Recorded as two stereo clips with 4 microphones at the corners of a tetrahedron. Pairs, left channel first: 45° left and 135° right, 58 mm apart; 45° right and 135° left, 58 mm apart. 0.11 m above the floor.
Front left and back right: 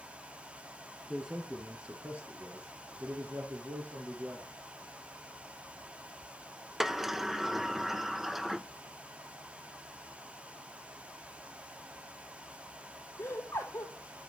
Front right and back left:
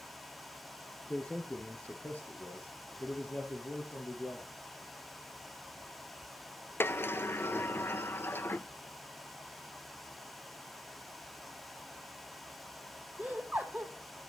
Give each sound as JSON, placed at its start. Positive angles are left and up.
{"t": 1.1, "sound": "a man speaking", "azimuth_deg": -60, "distance_m": 1.7}
{"t": 6.8, "sound": "a sliding door", "azimuth_deg": -50, "distance_m": 0.5}
{"t": 13.2, "sound": "laughter", "azimuth_deg": 75, "distance_m": 2.5}